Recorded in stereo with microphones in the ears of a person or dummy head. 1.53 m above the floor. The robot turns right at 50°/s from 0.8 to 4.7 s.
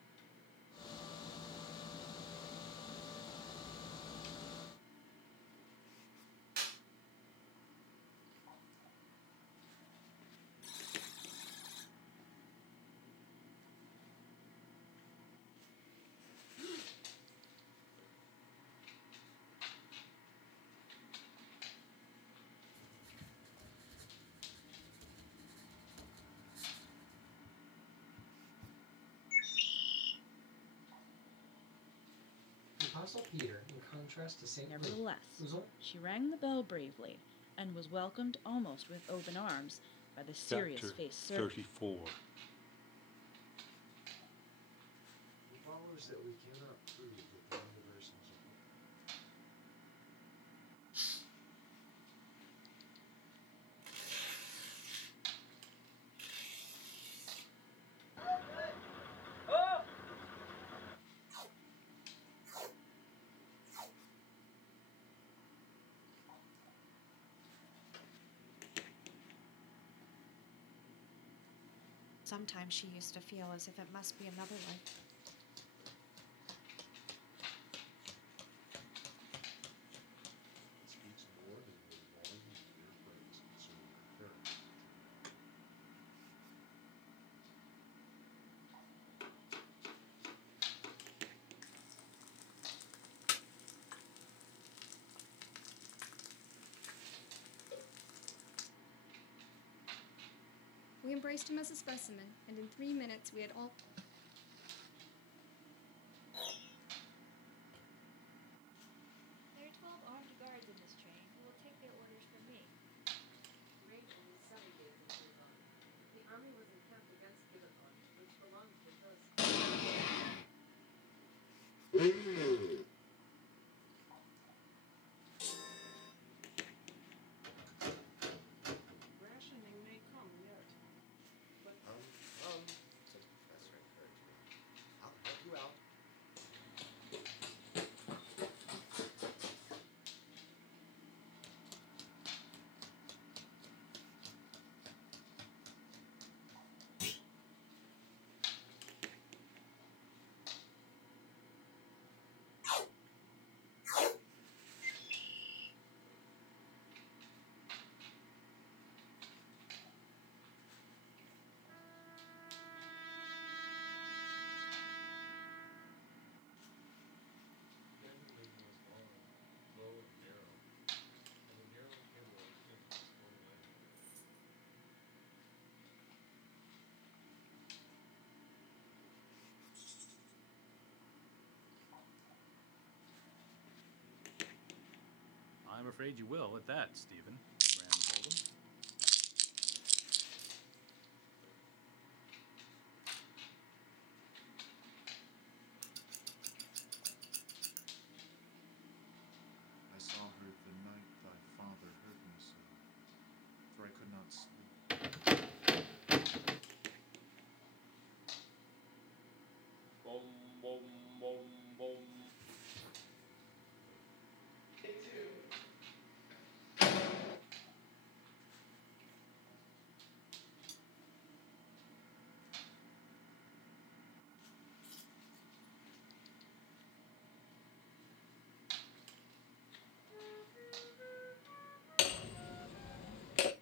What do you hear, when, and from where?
3.6 s a whoosh: 45° left (ahead or behind), 1.6 m
6.6 s a clap: 55° right (ahead or behind), 5 m
10.6 s a buzzer: 65° left (ahead or behind), 3.5 m
16.6 s a gasp: 55° left (ahead or behind), 3 m
22.7 s writing: 75° right (ahead or behind), 6 m
27.4 s tapping: 75° right (ahead or behind), 6 m
29.3 s a bird: 70° left (ahead or behind), 1.6 m
32.8 s a man speaking: 70° right (ahead or behind), 4.5 m
34.7 s a woman speaking: 25° left (ahead or behind), 0.6 m
40.5 s a man speaking: centre (ahead or behind), 0.8 m
45.5 s a man speaking: 75° right (ahead or behind), 5 m
47.5 s a gunshot: 15° right (ahead or behind), 1.2 m
50.9 s a hiss: 10° right (ahead or behind), 0.8 m
53.8 s tearing paper: 40° right (ahead or behind), 2.0 m
58.2 s a shout: 10° left (ahead or behind), 1.9 m
61.3 s tape being pulled: 20° right (ahead or behind), 0.9 m
67.9 s a gunshot: 55° left (ahead or behind), 3.5 m
72.3 s a woman speaking: 70° left (ahead or behind), 0.8 m
75.0 s footsteps: 30° right (ahead or behind), 4 m; by 80.7 s 45° left (ahead or behind), 2 m
80.8 s a man speaking: 45° right (ahead or behind), 2.5 m
85.2 s chopping: 75° right (ahead or behind), 6 m
89.2 s chopping: 25° left (ahead or behind), 3.5 m
91.6 s frying: 50° left (ahead or behind), 1.3 m
97.7 s a cowbell: 55° left (ahead or behind), 1.7 m
101.0 s a woman speaking: 50° left (ahead or behind), 0.8 m
103.8 s a splash: 50° right (ahead or behind), 1.0 m
106.3 s a piano: 5° left (ahead or behind), 2.5 m
107.7 s a drawer: 50° right (ahead or behind), 5 m
109.5 s a woman speaking: 50° right (ahead or behind), 1.4 m
113.8 s a woman speaking: 85° right, 3 m
119.4 s an explosion: 65° left (ahead or behind), 2 m
121.9 s a blender: 20° left (ahead or behind), 0.7 m
125.4 s a chime: 25° left (ahead or behind), 1.3 m
127.4 s a rattle: 85° right, 3.5 m
129.1 s a woman speaking: 55° right (ahead or behind), 4 m
131.8 s a man speaking: 70° left (ahead or behind), 1.9 m
136.4 s running footsteps: 15° left (ahead or behind), 1.6 m; by 139.8 s 50° left (ahead or behind), 3 m
141.4 s footsteps: centre (ahead or behind), 2.5 m; by 146.9 s 60° right (ahead or behind), 3.5 m
147.0 s a clunk: 40° left (ahead or behind), 2.5 m
152.6 s tape being pulled: 35° left (ahead or behind), 0.8 m
154.8 s a bird: 20° right (ahead or behind), 3 m
161.7 s a trumpet: 75° right (ahead or behind), 5.5 m
167.9 s a man speaking: 60° right (ahead or behind), 6 m
173.9 s keys jangling: 80° right, 3 m
179.7 s keys jangling: 5° right (ahead or behind), 0.5 m
185.7 s a man speaking: 80° right, 0.5 m
187.6 s chewing: 55° right (ahead or behind), 0.5 m
190.4 s a camera shutter: 70° right (ahead or behind), 2.5 m
195.8 s scissors: 70° right (ahead or behind), 1.4 m
199.9 s a man speaking: 65° right (ahead or behind), 1.4 m
204.9 s a rattle: 10° right (ahead or behind), 0.5 m
210.0 s singing: 30° right (ahead or behind), 1.5 m
212.4 s writing: 60° right (ahead or behind), 5.5 m
214.8 s a door slam: 55° left (ahead or behind), 2 m
220.7 s cutlery clinking: 60° right (ahead or behind), 4.5 m
224.8 s a dropped coin: 5° left (ahead or behind), 1.2 m
230.1 s a flute: 10° left (ahead or behind), 1.3 m
232.0 s hammering: 25° left (ahead or behind), 0.7 m